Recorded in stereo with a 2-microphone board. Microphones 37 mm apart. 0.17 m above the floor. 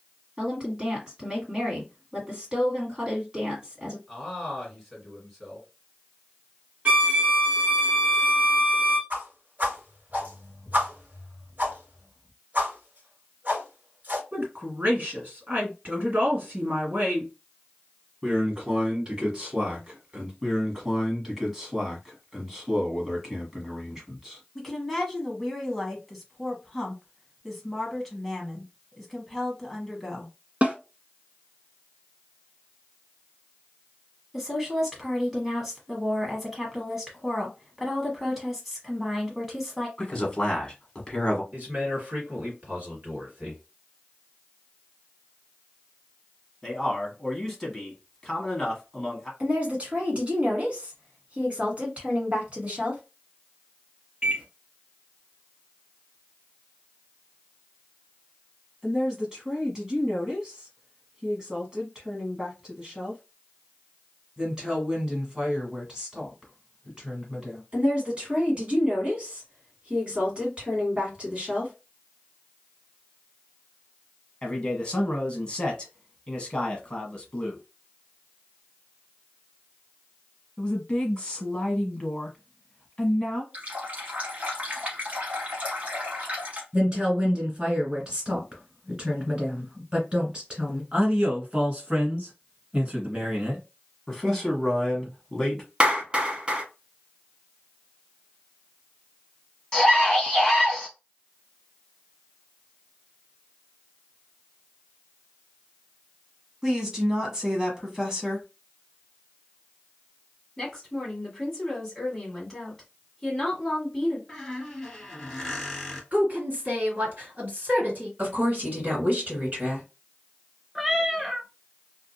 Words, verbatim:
Tell them to dance, to make merry. Let the stove and cottage dance as... Ah, he said to himself. Good gracious, I don't at all see my way. We are inclined to get slack, and we are inclined to get slack and slow with our camping arrangements. We can imagine the weary life this poor pump, this martyr to mammon, is compelled to undergo. The Socialist Party denounced the war as a capitalist quarrel, but all the protests combined were too slight. Quick as a flash, the pair of... These men are frequently puzzled, Dorothy. They are, or used to be, common enough among... And there's the tray, did you notice? He exulted, turning back to the shelf. And there's the tray, did you notice? He exulted, turning back to the shelf. Then tell wind and fire where to stop, returned Madame. And there's the tray, did you notice? He exulted, turning back to the shelf. Every day the sun rose and set in a sky of cloudless blue. It was a big sliding door, and now... Then tell wind and fire where to stop, returned Madame, but don't tell me. Addio, false friends, answered the marionette. Professor Ryan, late... Please do not say that, Professor. Next morning, the prince arose early and went out. He had not long been... Who can say what absurdity? Of course you did not wish to retract.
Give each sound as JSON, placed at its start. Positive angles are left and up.
{"t": 0.4, "sound": "a woman speaking", "side_deg": -25, "distance_m": 1.7}
{"t": 4.1, "sound": "a man speaking", "side_deg": 0, "distance_m": 2.0}
{"t": 6.8, "sound": "a violin", "side_deg": -40, "distance_m": 1.2}
{"t": 9.1, "sound": "a whoosh", "side_deg": -45, "distance_m": 1.9}
{"t": 14.3, "sound": "a woman speaking", "side_deg": -50, "distance_m": 2.0}
{"t": 18.2, "sound": "a man speaking", "side_deg": -20, "distance_m": 1.2}
{"t": 20.4, "sound": "a man speaking", "side_deg": -15, "distance_m": 1.3}
{"t": 24.6, "sound": "a woman speaking", "side_deg": 0, "distance_m": 1.0}
{"t": 30.6, "sound": "a snare drum", "side_deg": -45, "distance_m": 0.8}
{"t": 34.3, "sound": "a woman speaking", "side_deg": -5, "distance_m": 1.0}
{"t": 40.0, "sound": "a man speaking", "side_deg": 20, "distance_m": 1.3}
{"t": 41.5, "sound": "a man speaking", "side_deg": -40, "distance_m": 1.9}
{"t": 46.6, "sound": "a man speaking", "side_deg": 5, "distance_m": 1.2}
{"t": 49.4, "sound": "a woman speaking", "side_deg": -40, "distance_m": 1.4}
{"t": 54.2, "sound": "a microwave", "side_deg": -25, "distance_m": 1.5}
{"t": 58.8, "sound": "a woman speaking", "side_deg": -20, "distance_m": 1.1}
{"t": 64.4, "sound": "a woman speaking", "side_deg": -25, "distance_m": 1.7}
{"t": 67.7, "sound": "a woman speaking", "side_deg": -35, "distance_m": 1.8}
{"t": 74.4, "sound": "a man speaking", "side_deg": 25, "distance_m": 1.1}
{"t": 80.6, "sound": "a woman speaking", "side_deg": 25, "distance_m": 1.2}
{"t": 83.5, "sound": "a running tap", "side_deg": -40, "distance_m": 1.1}
{"t": 86.7, "sound": "a woman speaking", "side_deg": -20, "distance_m": 1.6}
{"t": 90.9, "sound": "a man speaking", "side_deg": -30, "distance_m": 1.5}
{"t": 94.1, "sound": "a man speaking", "side_deg": 5, "distance_m": 1.2}
{"t": 95.8, "sound": "a clap", "side_deg": -30, "distance_m": 0.9}
{"t": 99.7, "sound": "a scream", "side_deg": 15, "distance_m": 1.4}
{"t": 106.6, "sound": "a woman speaking", "side_deg": -20, "distance_m": 1.1}
{"t": 110.6, "sound": "a woman speaking", "side_deg": 10, "distance_m": 1.6}
{"t": 114.3, "sound": "a squeak", "side_deg": 10, "distance_m": 1.5}
{"t": 116.1, "sound": "a woman speaking", "side_deg": -45, "distance_m": 2.0}
{"t": 118.2, "sound": "a woman speaking", "side_deg": -45, "distance_m": 2.0}
{"t": 120.8, "sound": "a cat meowing", "side_deg": -10, "distance_m": 0.6}